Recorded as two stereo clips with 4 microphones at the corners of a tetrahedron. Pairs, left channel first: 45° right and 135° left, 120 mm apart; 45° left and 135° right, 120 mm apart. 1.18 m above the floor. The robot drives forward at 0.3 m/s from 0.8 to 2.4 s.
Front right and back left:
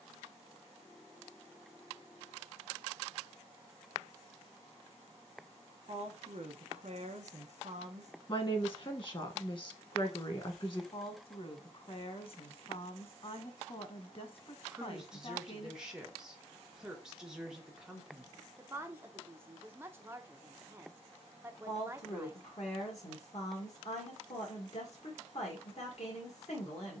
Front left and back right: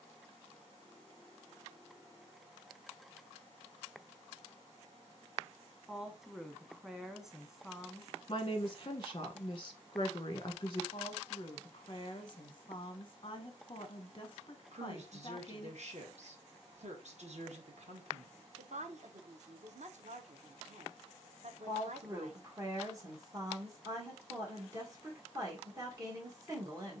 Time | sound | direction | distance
5.9 | a woman speaking | 140° left | 0.9 m
8.3 | a woman speaking | straight ahead | 0.9 m
10.9 | a woman speaking | 5° right | 0.8 m
14.7 | a woman speaking | 140° right | 1.1 m
18.6 | a woman speaking | 155° right | 0.6 m
21.7 | a woman speaking | 70° right | 1.4 m